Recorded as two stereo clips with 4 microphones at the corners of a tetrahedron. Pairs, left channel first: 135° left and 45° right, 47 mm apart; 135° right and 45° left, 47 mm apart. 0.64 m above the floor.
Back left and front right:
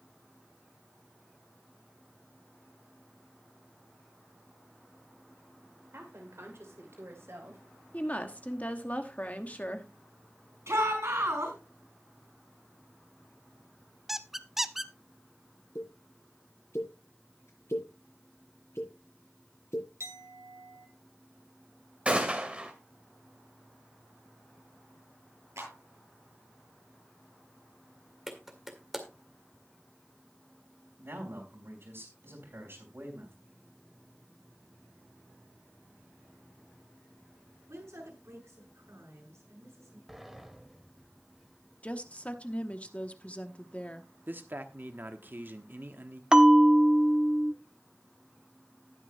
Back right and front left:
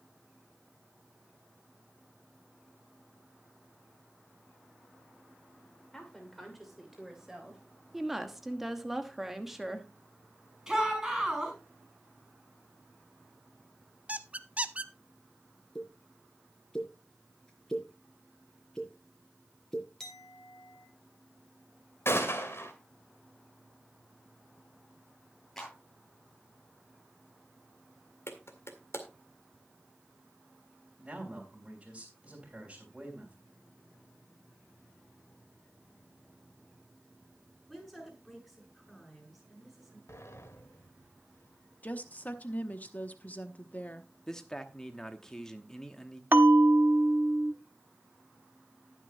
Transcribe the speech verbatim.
Half unconsciously to herself. He must and does love her, I am sure. Come on! Now Melcombe Regis is a parish of Weymouth. Winds are the breaks of crimes, and this isn't... Just such an image those presented there. This fact need not occasion any unequal...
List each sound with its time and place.
5.9 s a woman speaking: 55° right, 2.5 m; by 7.6 s 25° right, 3.5 m
7.9 s a woman speaking: 125° left, 1.2 m
10.7 s a shout: 35° right, 5 m
14.1 s a squeak: 35° left, 0.5 m
15.8 s a pop: 150° left, 4 m
20.0 s a clink: 55° right, 2.5 m
22.1 s a gunshot: 110° right, 2 m
25.6 s a clap: 50° right, 9.5 m
28.3 s a clap: 125° right, 1.9 m
31.0 s a man speaking: 20° right, 3 m
37.7 s a woman speaking: 50° right, 7 m
40.1 s a sliding door: 130° right, 1.4 m
41.8 s a woman speaking: 175° right, 0.9 m
44.3 s a man speaking: 60° right, 1.0 m
46.3 s a bell: 25° left, 0.9 m